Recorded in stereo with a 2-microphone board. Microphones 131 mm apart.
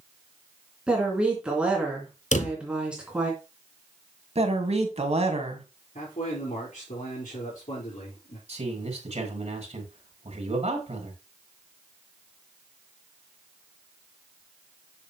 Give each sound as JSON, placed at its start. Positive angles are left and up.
{"t": 0.9, "sound": "a woman speaking", "side_deg": -10, "distance_m": 3.0}
{"t": 2.3, "sound": "a drawer", "side_deg": 75, "distance_m": 0.8}
{"t": 4.3, "sound": "a woman speaking", "side_deg": -55, "distance_m": 1.9}
{"t": 6.0, "sound": "a man speaking", "side_deg": 75, "distance_m": 4.0}
{"t": 8.5, "sound": "a man speaking", "side_deg": -60, "distance_m": 2.5}